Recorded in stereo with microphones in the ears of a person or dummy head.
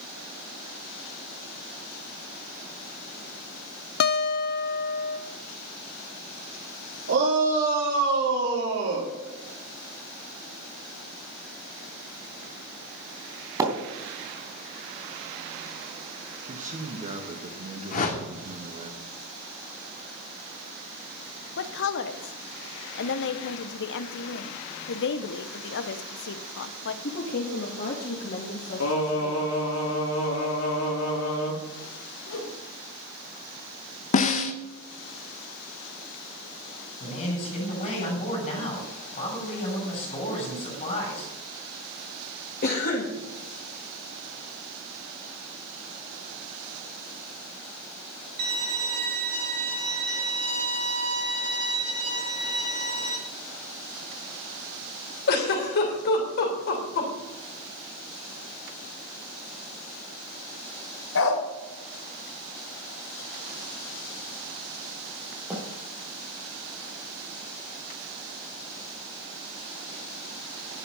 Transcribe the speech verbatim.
What colors? And then they pointed to the empty room, where they believed that the others could see the clock. What people came from afar to collect themselves. Uh... The man is getting away on board now. Probably among the stores and supplies.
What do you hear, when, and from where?
4.0 s a guitar: 60° left (ahead or behind), 0.8 m
7.1 s a shout: 65° right (ahead or behind), 5 m
13.6 s a splash: 20° right (ahead or behind), 3 m
16.5 s a man speaking: 35° right (ahead or behind), 2.0 m
17.9 s a whoosh: 45° left (ahead or behind), 2 m
21.6 s a woman speaking: 65° left (ahead or behind), 1.0 m
27.0 s a woman speaking: 50° left (ahead or behind), 2.5 m
28.8 s singing: 85° left, 3 m
32.3 s a whoosh: 80° left, 4 m
34.1 s a snare drum: 45° left (ahead or behind), 1.1 m
37.0 s a man speaking: 35° left (ahead or behind), 8 m
42.6 s a cough: 50° left (ahead or behind), 2 m
48.4 s a violin: 50° right (ahead or behind), 8 m
55.3 s a giggle: 60° left (ahead or behind), 3 m
61.1 s a dog barking: 70° left (ahead or behind), 2.5 m
65.5 s a bird: 10° right (ahead or behind), 5.5 m